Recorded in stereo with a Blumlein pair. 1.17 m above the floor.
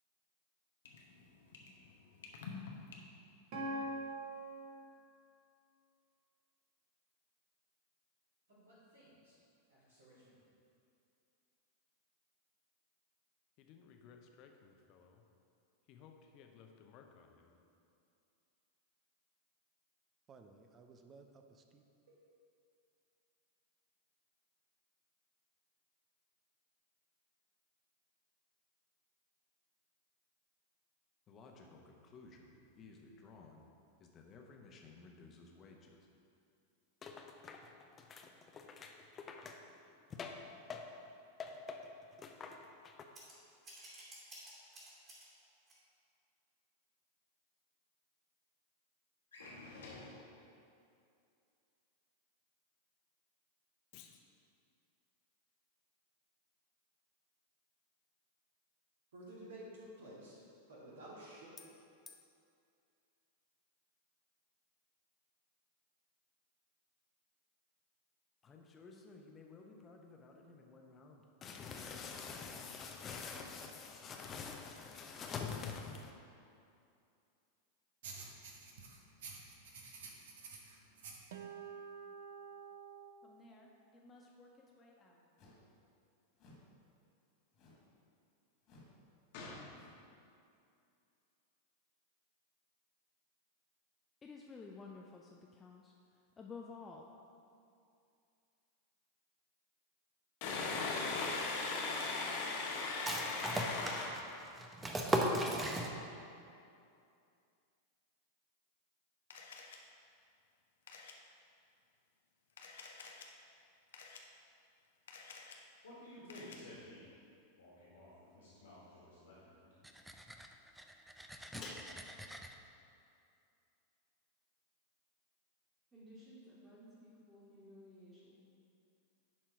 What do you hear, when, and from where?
0.8 s dripping: 60° left, 0.9 m
3.5 s a guitar: 45° right, 2 m
8.5 s a man speaking: 65° right, 3.5 m
13.6 s a man speaking: 40° left, 0.8 m
20.3 s a man speaking: 25° right, 0.6 m
22.1 s a cowbell: 55° right, 2.5 m
31.3 s a man speaking: 30° left, 1.2 m
37.0 s a rattle: 25° left, 0.7 m
43.1 s scissors: 25° right, 2.5 m
49.3 s a drawer: 70° left, 1.7 m
53.9 s a clunk: 45° left, 0.6 m
59.1 s a man speaking: 60° right, 2.5 m
61.6 s a bell: 15° left, 0.6 m
68.4 s a man speaking: 20° left, 1.0 m
71.4 s crumpling: 25° left, 0.7 m
78.0 s writing: 55° right, 1.0 m
81.3 s a guitar: 55° right, 0.6 m
83.2 s a woman speaking: 20° left, 1.4 m
85.4 s a whoosh: 40° left, 1.9 m
89.3 s a gunshot: 45° left, 1.3 m
94.2 s a woman speaking: 15° left, 0.5 m
100.4 s sawing: 50° left, 1.3 m
103.1 s a rattle: 15° right, 0.8 m
109.3 s a camera shutter: 65° left, 0.7 m
115.8 s a man speaking: 70° left, 2 m
119.8 s breathing: 5° right, 0.5 m
121.5 s a microwave: 30° left, 1.1 m
125.9 s a woman speaking: 10° right, 2 m